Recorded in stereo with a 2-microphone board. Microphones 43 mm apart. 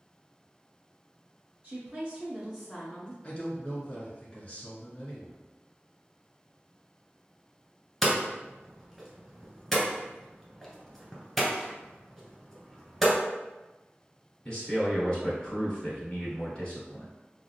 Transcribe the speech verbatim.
She placed her little son on the... I don't know that. I think I saw them anyway. His failure was but proof that he needed more discipline.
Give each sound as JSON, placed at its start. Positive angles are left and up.
{"t": 1.6, "sound": "a woman speaking", "side_deg": -35, "distance_m": 1.6}
{"t": 3.2, "sound": "a man speaking", "side_deg": 30, "distance_m": 1.3}
{"t": 8.0, "sound": "hammering", "side_deg": 0, "distance_m": 1.1}
{"t": 14.4, "sound": "a man speaking", "side_deg": 15, "distance_m": 1.6}